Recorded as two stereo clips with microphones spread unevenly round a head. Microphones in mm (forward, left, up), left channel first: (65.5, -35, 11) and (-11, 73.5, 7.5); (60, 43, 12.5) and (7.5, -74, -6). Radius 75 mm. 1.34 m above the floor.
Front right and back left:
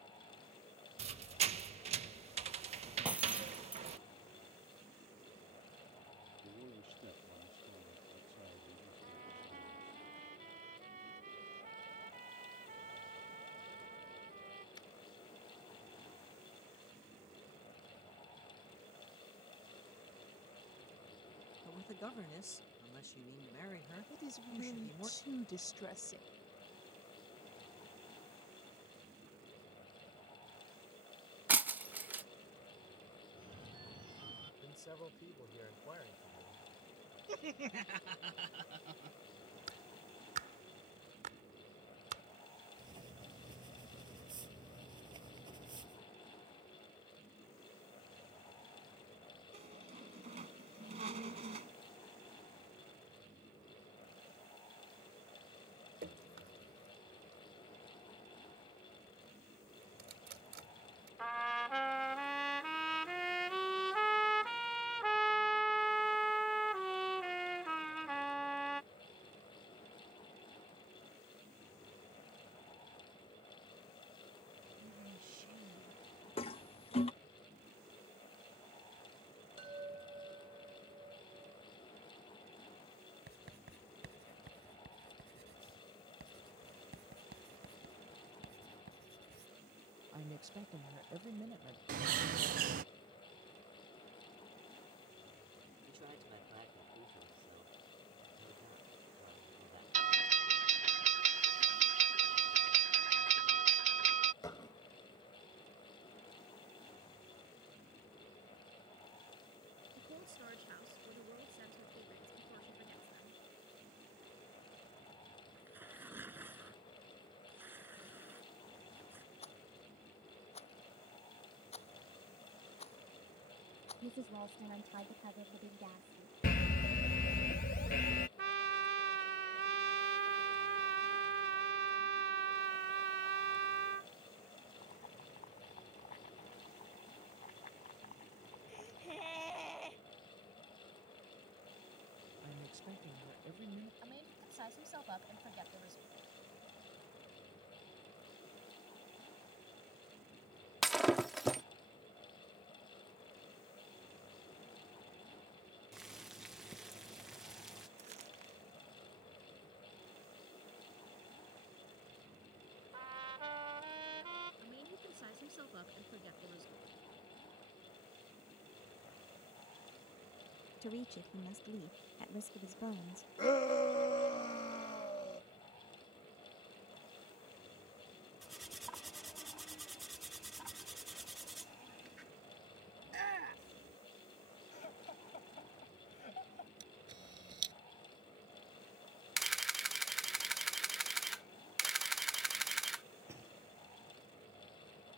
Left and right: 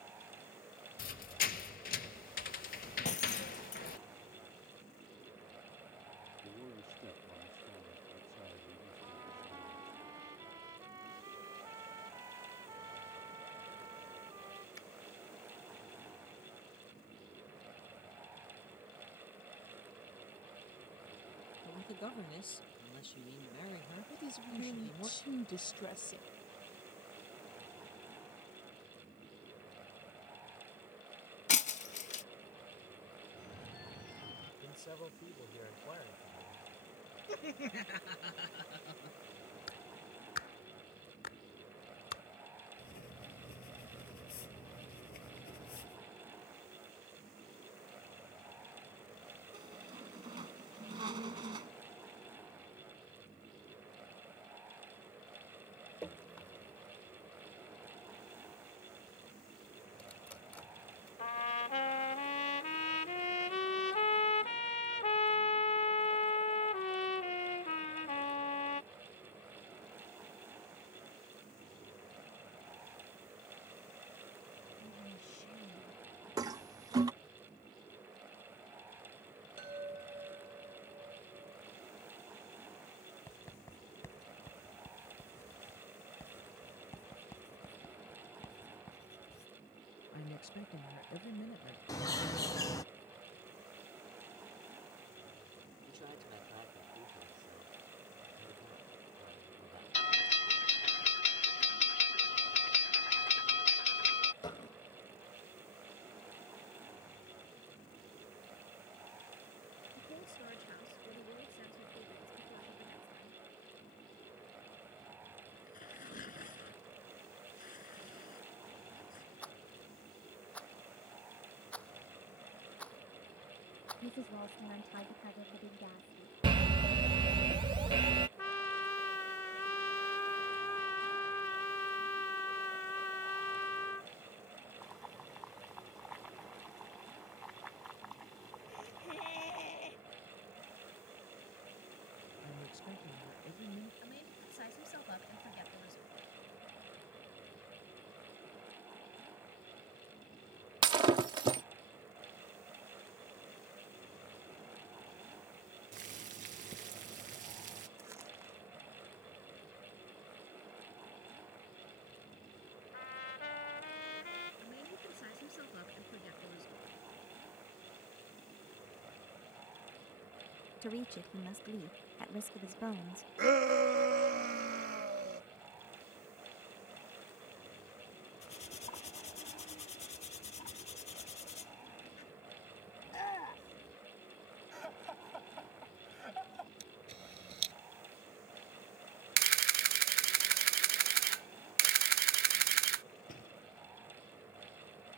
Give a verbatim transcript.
With the governess, unless you mean to marry her. It is really too distressing. Been several people here inquiring for you. I'm expecting her every minute now. You tried to make life a future, The cold storage house where the world sends her favorites to flash up against them. Missus Wellsman untied the cover of the big gas. I'm expecting her every minute. A man who can size himself up and forget the result. Himself up and forget the result. To reach it, he must leap, at risk of his bones.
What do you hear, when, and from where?
1.0 s a squeak: 85° left
3.0 s breaking glass: 45° left
6.4 s a man speaking: 175° left
9.0 s a trumpet: 175° left
14.8 s a finger snap: straight ahead
21.6 s a man speaking: 15° left
24.1 s a woman speaking: 10° left
31.5 s breaking glass: 50° left
33.3 s a phone ringing: 70° left
34.6 s a man speaking: 10° left
37.3 s laughter: 95° left
39.7 s a clap: 95° left
42.8 s writing: 70° left
49.5 s a squeak: straight behind
56.0 s dripping: 145° left
61.2 s a trumpet: 35° left
74.8 s a woman speaking: 110° left
76.4 s a toilet flushing: 80° right
79.6 s a chime: 175° right
83.3 s writing: 140° left
90.1 s a woman speaking: 60° left
91.9 s a bird: 135° left
95.9 s a man speaking: 175° right
99.9 s a bell: 100° left
104.4 s dishes clattering: 10° left
110.0 s a woman speaking: 105° left
115.5 s tearing paper: 50° left
119.4 s a rattle: 15° right
124.0 s a woman speaking: 90° left
126.4 s an alarm: 60° right
128.4 s a trumpet: 140° left
134.8 s boiling: 25° right
138.7 s a gasp: 35° left
142.4 s a woman speaking: 95° left
144.0 s a woman speaking: 65° left
150.8 s breaking glass: 140° right
155.9 s boiling: 150° right
158.0 s crumpling: 175° left
162.9 s a trumpet: 70° left
164.6 s a woman speaking: 70° left
170.8 s a woman speaking: 10° right
173.4 s a shout: 115° right
178.4 s cutlery clinking: 35° left
183.0 s a shout: 135° left
184.7 s laughter: 25° right
186.8 s a camera shutter: 170° right
189.4 s a camera shutter: 145° right
193.3 s a door slam: 55° left